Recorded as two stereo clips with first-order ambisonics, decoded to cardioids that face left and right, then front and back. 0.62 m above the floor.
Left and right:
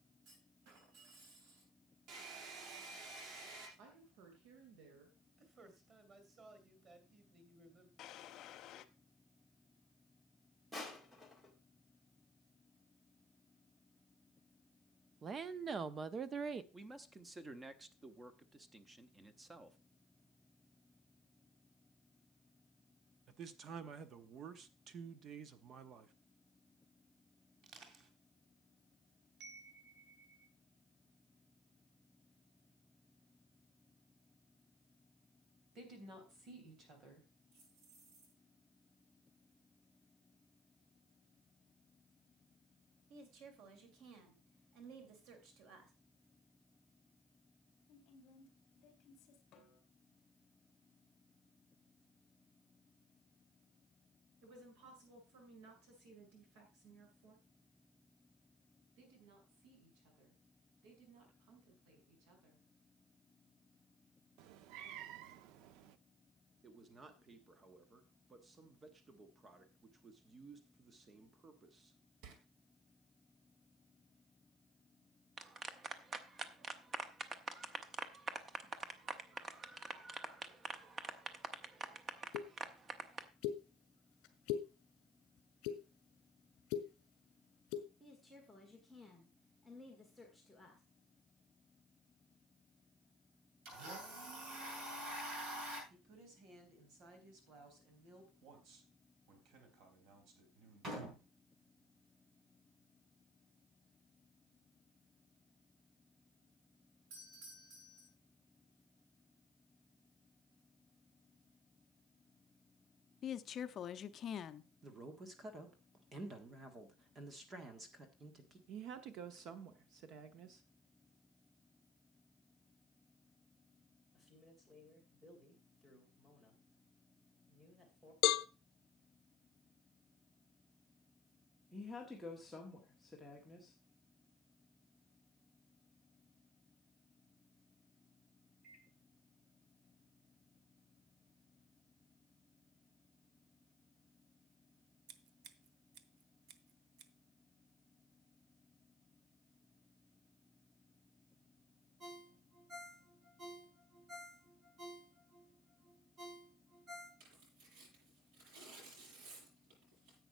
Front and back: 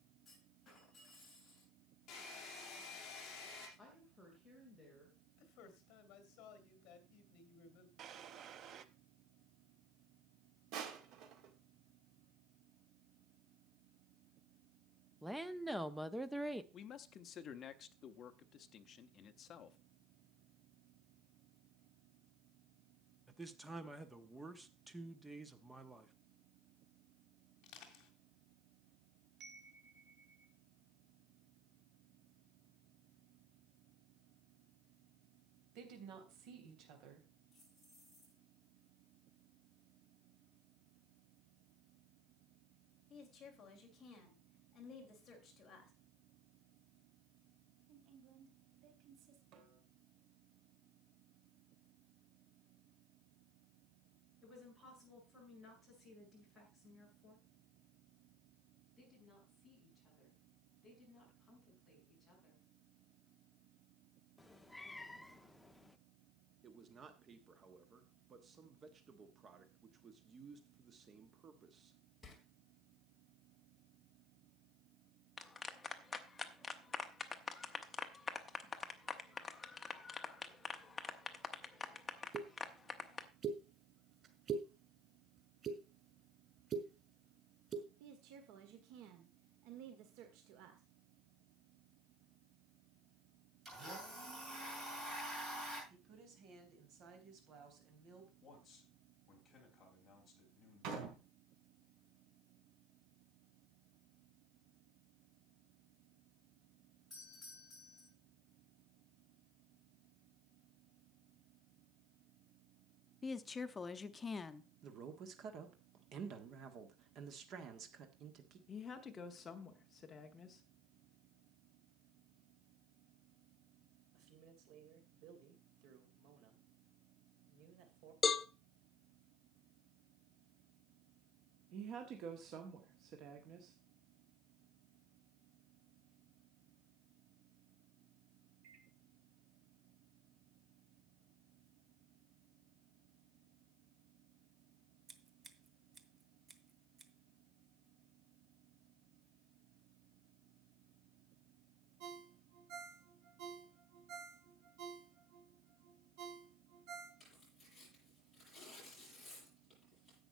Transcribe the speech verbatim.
I have heard here and there. The first time I saw you that evening, you remember? Land no, Mother, there ain't. We must consider next the work of distinction in itself. At this time, I had the worst two days of my life. They did not see each other. Be as cheerful as you can, and leave the search to us. In England, they consist... It was impossible for me not to see the defects in your form. They did not see each other. They did not contemplate each other. It was not paper, however, but some vegetable product which was used for the same purpose. Be as cheerful as you can, and leave the search to us. His hand inside his blouse and milled once when Kennicott announced at noon. Be as cheerful as you can. The robe was cut up and unraveled, and the strands cut into pieces. He had to go somewhere, said Agnes. A few minutes later, Billy, through Mona, knew that for... He had to go somewhere, said Agnes.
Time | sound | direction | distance
0.2 | a clunk | 85° right | 9 m
2.1 | a hair dryer | 55° right | 4 m
3.8 | a woman speaking | 85° right | 3 m
5.4 | a man speaking | 30° right | 2.5 m
8.0 | a drawer | 130° left | 0.6 m
10.7 | crushing | 175° right | 2.0 m
15.2 | a woman speaking | 90° right | 0.5 m
16.7 | a man speaking | 20° right | 0.7 m
23.3 | a man speaking | 100° right | 0.8 m
27.6 | crushing | 45° right | 2.5 m
29.4 | a chime | 120° right | 1.7 m
35.8 | a woman speaking | 145° right | 3 m
37.5 | keys jangling | 90° right | 8.5 m
43.1 | a woman speaking | 65° right | 3.5 m
47.9 | a woman speaking | 140° left | 4 m
49.5 | a snare drum | 140° left | 3 m
54.4 | a woman speaking | 90° right | 8.5 m
59.0 | a woman speaking | 85° right | 5.5 m
64.4 | a cat meowing | 80° right | 0.6 m
66.6 | a man speaking | 140° right | 1.0 m
72.2 | a door slam | 75° right | 2 m
75.4 | a clap | 50° right | 0.8 m
82.3 | a pop | 120° left | 1.9 m
88.0 | a woman speaking | straight behind | 1.7 m
93.7 | a blender | 110° right | 7.5 m
95.9 | a woman speaking | 135° right | 4 m
98.4 | a man speaking | 70° right | 3.5 m
100.8 | a door slam | 155° right | 4.5 m
107.1 | a doorbell | 85° right | 9 m
113.2 | a woman speaking | 55° left | 0.6 m
114.8 | a man speaking | 150° right | 1.6 m
118.7 | a woman speaking | 65° right | 0.9 m
124.1 | a man speaking | 175° right | 3 m
128.2 | a cowbell | 65° left | 0.6 m
131.7 | a woman speaking | straight behind | 1.5 m
138.6 | a microwave | 145° right | 2.5 m
145.1 | scissors | 110° right | 0.9 m
152.0 | a ringtone | 160° right | 3 m
157.2 | tearing paper | 85° right | 8.5 m